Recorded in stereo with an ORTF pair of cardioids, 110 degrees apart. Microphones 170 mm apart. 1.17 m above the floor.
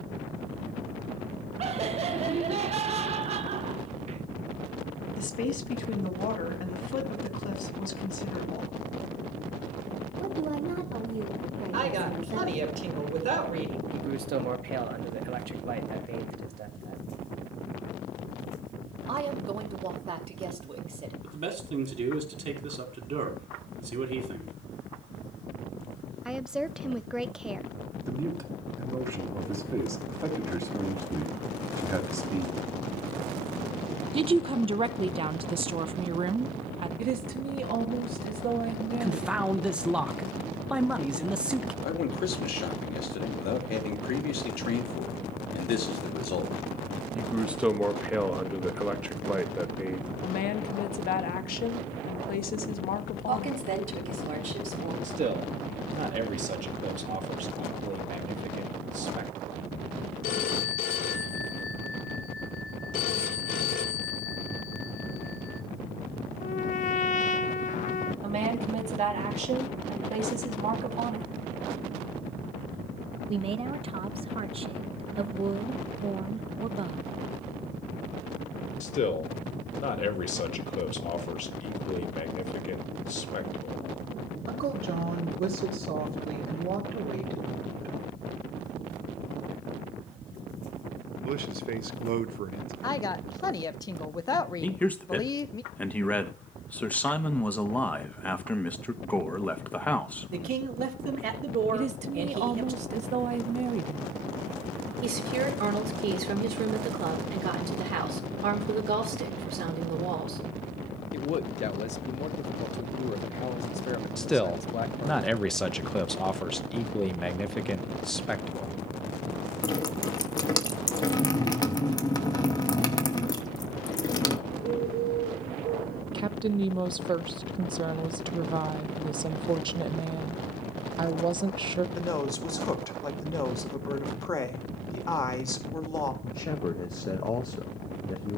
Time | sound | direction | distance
1.6 | laughter | 40° right | 0.6 m
5.2 | a woman speaking | 50° left | 2.5 m
10.2 | a woman speaking | 50° right | 2 m
11.7 | a woman speaking | 45° right | 4 m
13.9 | a man speaking | 70° right | 1.6 m
19.1 | a woman speaking | 35° right | 2.5 m
21.2 | a man speaking | 40° right | 3.5 m
26.2 | a woman speaking | 5° right | 0.6 m
28.0 | a man speaking | 15° right | 2 m
34.1 | a woman speaking | 35° right | 0.7 m
37.0 | a woman speaking | 60° right | 2.5 m
39.0 | a man speaking | 5° right | 1.0 m
41.8 | a man speaking | 65° left | 2.5 m
47.1 | a man speaking | 5° right | 1.3 m
50.2 | a woman speaking | 60° left | 1.2 m
53.3 | a woman speaking | 50° right | 3.5 m
55.0 | a man speaking | 45° right | 2.5 m
60.2 | a phone ringing | 60° left | 1.6 m
66.4 | a trumpet | 50° left | 0.6 m
68.2 | a woman speaking | 45° right | 2.5 m
73.3 | a woman speaking | 35° right | 0.8 m
78.8 | a man speaking | 45° left | 1.9 m
84.5 | a woman speaking | 65° right | 3 m
91.2 | a man speaking | 60° right | 0.6 m
92.8 | a woman speaking | 25° left | 0.7 m
94.6 | a man speaking | 10° left | 1.2 m
100.3 | a man speaking | 55° right | 2.5 m
101.7 | a woman speaking | 45° right | 0.9 m
105.0 | a woman speaking | 65° right | 3 m
111.1 | a man speaking | 45° left | 0.8 m
114.2 | a man speaking | 5° left | 0.7 m
119.6 | dripping | 25° left | 1.0 m
124.5 | a bird | 60° right | 1.5 m
126.1 | a woman speaking | 25° right | 0.6 m
131.9 | a man speaking | 20° left | 1.6 m
136.2 | a man speaking | 25° left | 0.8 m